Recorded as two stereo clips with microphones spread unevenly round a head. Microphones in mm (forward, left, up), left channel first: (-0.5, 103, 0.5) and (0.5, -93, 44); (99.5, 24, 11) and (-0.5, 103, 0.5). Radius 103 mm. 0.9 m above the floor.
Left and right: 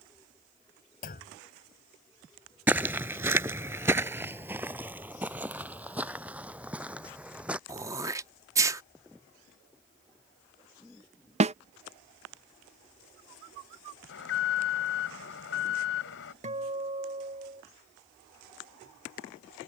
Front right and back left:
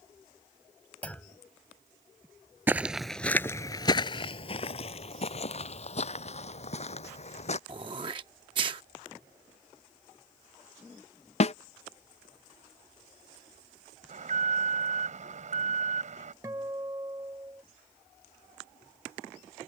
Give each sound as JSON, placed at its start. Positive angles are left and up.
{"t": 1.0, "sound": "a clunk", "azimuth_deg": 40}
{"t": 2.7, "sound": "footsteps", "azimuth_deg": -145}
{"t": 7.7, "sound": "throat clearing", "azimuth_deg": -155}
{"t": 11.4, "sound": "a snare drum", "azimuth_deg": -30}
{"t": 14.1, "sound": "an alarm", "azimuth_deg": 120}
{"t": 16.4, "sound": "a guitar", "azimuth_deg": -140}